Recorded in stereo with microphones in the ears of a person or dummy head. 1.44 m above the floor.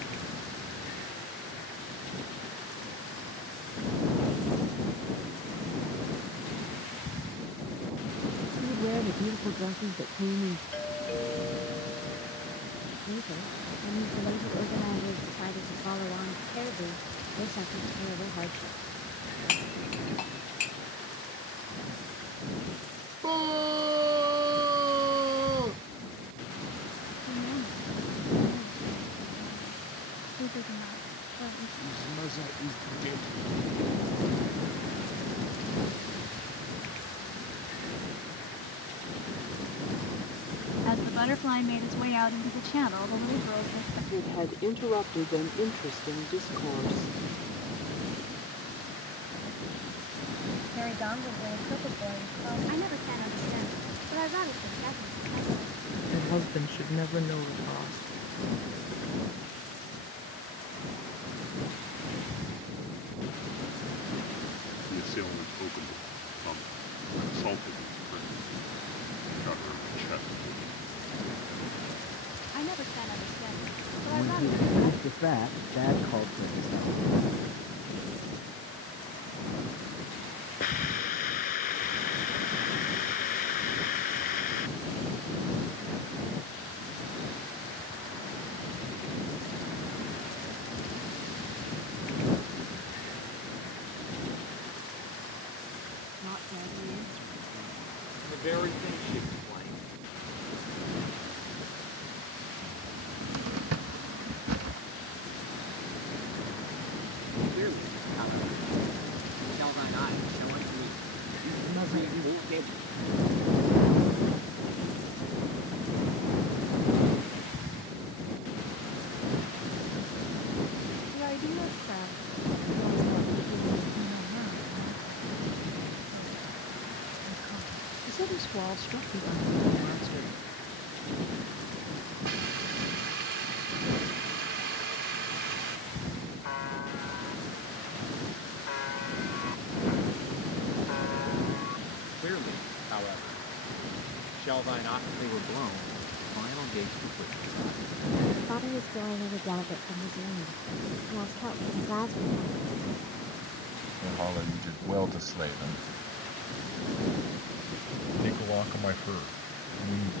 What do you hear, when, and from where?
8.6 s a woman speaking: 15° right (ahead or behind)
10.7 s a doorbell: 10° left (ahead or behind)
13.1 s a woman speaking: 35° left (ahead or behind)
19.5 s cutlery clinking: 40° left (ahead or behind)
23.2 s a scream: 20° right (ahead or behind)
27.3 s a woman speaking: 75° left (ahead or behind)
31.8 s a man speaking: 25° left (ahead or behind)
40.9 s a woman speaking: 70° left (ahead or behind)
44.1 s a woman speaking: 25° left (ahead or behind)
50.8 s a woman speaking: 10° right (ahead or behind)
52.7 s a woman speaking: 40° right (ahead or behind)
56.1 s a woman speaking: 40° left (ahead or behind)
64.9 s a man speaking: 50° left (ahead or behind)
72.5 s a woman speaking: 40° left (ahead or behind)
74.0 s a man speaking: 70° left (ahead or behind)
80.6 s a hiss: 45° left (ahead or behind)
96.2 s a woman speaking: 35° right (ahead or behind)
98.3 s a woman speaking: 40° left (ahead or behind)
102.8 s a cupboard door: 80° right
107.5 s a man speaking: 85° right
111.4 s a man speaking: 65° right (ahead or behind)
121.1 s a woman speaking: 50° left (ahead or behind)
123.9 s a woman speaking: 75° right (ahead or behind)
128.1 s a man speaking: 50° left (ahead or behind)
132.2 s a hiss: 60° right (ahead or behind)
136.4 s a buzzer: 60° left (ahead or behind)
142.2 s a man speaking: 65° left (ahead or behind)
145.1 s a man speaking: 70° left (ahead or behind)
148.5 s a woman speaking: 5° left (ahead or behind)
154.0 s a man speaking: 20° right (ahead or behind)
158.2 s a man speaking: 45° left (ahead or behind)